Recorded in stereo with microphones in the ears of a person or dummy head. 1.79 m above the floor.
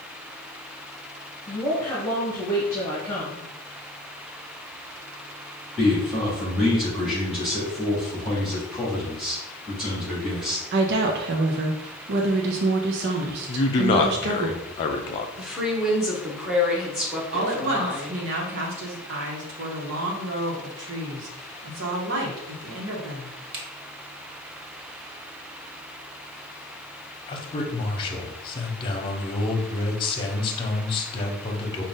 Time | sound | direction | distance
1.5 | a woman speaking | 15° left (ahead or behind) | 1.4 m
5.8 | a man speaking | centre (ahead or behind) | 2.5 m
10.7 | a woman speaking | 65° right (ahead or behind) | 0.6 m
13.5 | a man speaking | 25° left (ahead or behind) | 0.5 m
15.4 | a woman speaking | 5° right (ahead or behind) | 1.1 m
17.3 | a woman speaking | 60° right (ahead or behind) | 1.2 m
23.5 | a finger snap | 30° right (ahead or behind) | 1.3 m
27.3 | a man speaking | 30° left (ahead or behind) | 1.0 m